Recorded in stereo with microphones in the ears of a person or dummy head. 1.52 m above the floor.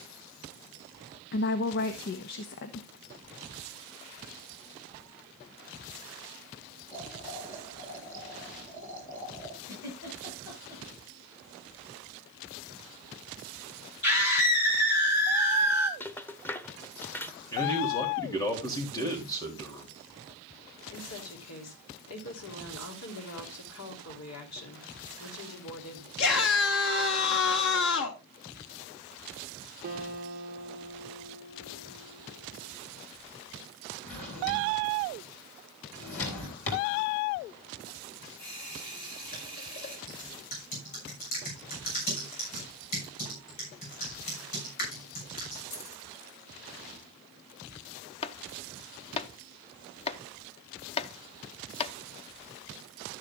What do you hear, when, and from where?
1.3 s a woman speaking: 55° left (ahead or behind), 0.8 m
6.9 s boiling: 15° left (ahead or behind), 9.5 m
9.7 s a giggle: 50° left (ahead or behind), 8 m
14.0 s a scream: 60° left (ahead or behind), 5.5 m
16.0 s a rattle: 10° left (ahead or behind), 0.8 m
17.5 s a man speaking: 15° left (ahead or behind), 3 m
20.9 s a woman speaking: 75° left (ahead or behind), 3 m
26.2 s a scream: 70° left (ahead or behind), 1.4 m
29.8 s a guitar: 50° right (ahead or behind), 2.0 m
34.0 s a drawer: 75° left (ahead or behind), 4 m
38.4 s a running tap: 45° left (ahead or behind), 4 m
40.1 s typing on a keyboard: 45° left (ahead or behind), 7 m
45.7 s keys jangling: 60° left (ahead or behind), 3 m
48.2 s chopping: 35° left (ahead or behind), 0.7 m